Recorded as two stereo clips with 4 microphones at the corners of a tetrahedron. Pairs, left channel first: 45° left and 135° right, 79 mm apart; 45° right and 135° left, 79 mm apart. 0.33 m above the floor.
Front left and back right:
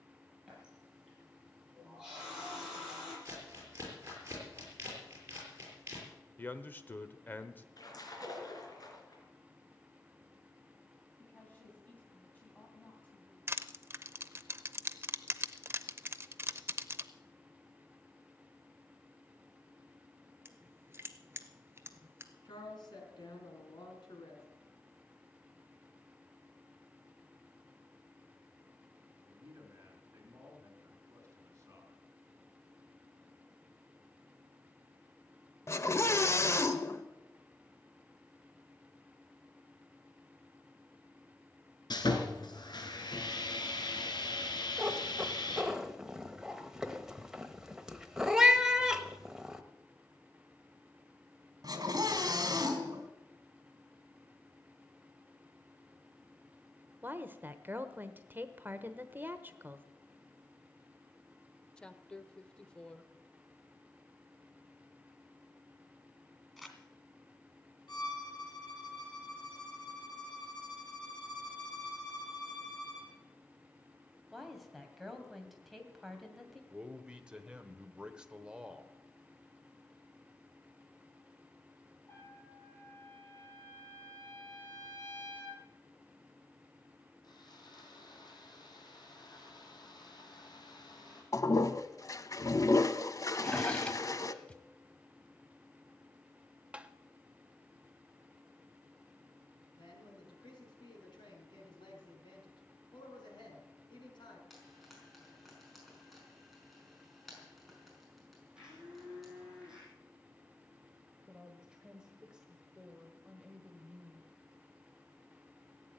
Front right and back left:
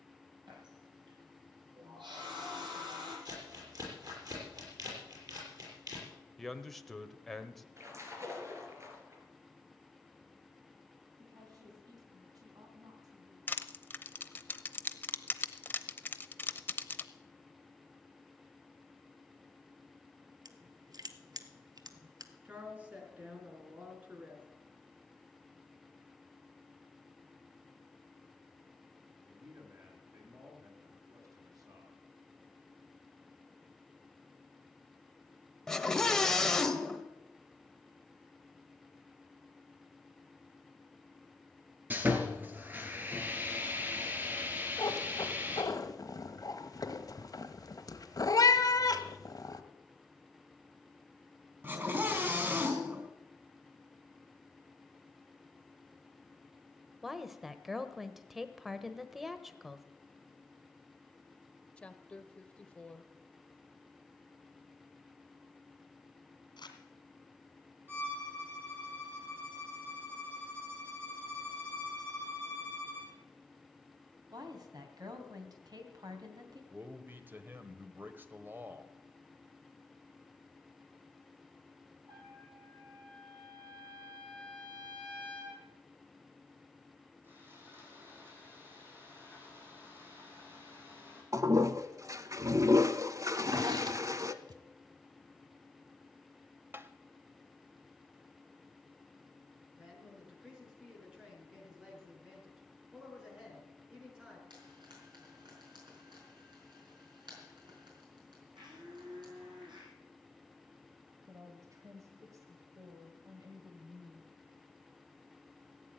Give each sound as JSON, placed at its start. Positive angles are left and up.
{"t": 0.5, "sound": "a running tap", "azimuth_deg": 145, "distance_m": 7.5}
{"t": 3.2, "sound": "crumpling", "azimuth_deg": 170, "distance_m": 7.0}
{"t": 6.4, "sound": "a man speaking", "azimuth_deg": 40, "distance_m": 0.8}
{"t": 7.8, "sound": "a splash", "azimuth_deg": 80, "distance_m": 3.5}
{"t": 11.2, "sound": "a woman speaking", "azimuth_deg": 110, "distance_m": 3.0}
{"t": 13.5, "sound": "crushing", "azimuth_deg": -95, "distance_m": 0.6}
{"t": 20.4, "sound": "crushing", "azimuth_deg": 170, "distance_m": 0.9}
{"t": 22.4, "sound": "a woman speaking", "azimuth_deg": 65, "distance_m": 4.0}
{"t": 29.1, "sound": "a man speaking", "azimuth_deg": 170, "distance_m": 3.5}
{"t": 35.7, "sound": "a scream", "azimuth_deg": 30, "distance_m": 1.3}
{"t": 41.9, "sound": "sawing", "azimuth_deg": 70, "distance_m": 2.0}
{"t": 44.8, "sound": "a cat meowing", "azimuth_deg": -55, "distance_m": 1.0}
{"t": 51.6, "sound": "a scream", "azimuth_deg": -165, "distance_m": 3.5}
{"t": 57.0, "sound": "a woman speaking", "azimuth_deg": -140, "distance_m": 0.9}
{"t": 61.8, "sound": "a woman speaking", "azimuth_deg": -10, "distance_m": 0.8}
{"t": 66.6, "sound": "crumpling", "azimuth_deg": -45, "distance_m": 2.5}
{"t": 67.9, "sound": "a violin", "azimuth_deg": 70, "distance_m": 4.0}
{"t": 74.3, "sound": "a woman speaking", "azimuth_deg": 135, "distance_m": 2.5}
{"t": 76.7, "sound": "a man speaking", "azimuth_deg": 160, "distance_m": 1.1}
{"t": 82.1, "sound": "a trumpet", "azimuth_deg": 105, "distance_m": 4.5}
{"t": 87.2, "sound": "sawing", "azimuth_deg": 70, "distance_m": 3.5}
{"t": 91.3, "sound": "a toilet flushing", "azimuth_deg": 90, "distance_m": 0.6}
{"t": 93.3, "sound": "a drawer", "azimuth_deg": 120, "distance_m": 1.3}
{"t": 96.7, "sound": "tapping", "azimuth_deg": 160, "distance_m": 0.6}
{"t": 99.8, "sound": "a man speaking", "azimuth_deg": 55, "distance_m": 5.0}
{"t": 104.5, "sound": "frying", "azimuth_deg": 135, "distance_m": 5.0}
{"t": 108.5, "sound": "a blender", "azimuth_deg": 145, "distance_m": 6.0}
{"t": 111.3, "sound": "a woman speaking", "azimuth_deg": 150, "distance_m": 1.4}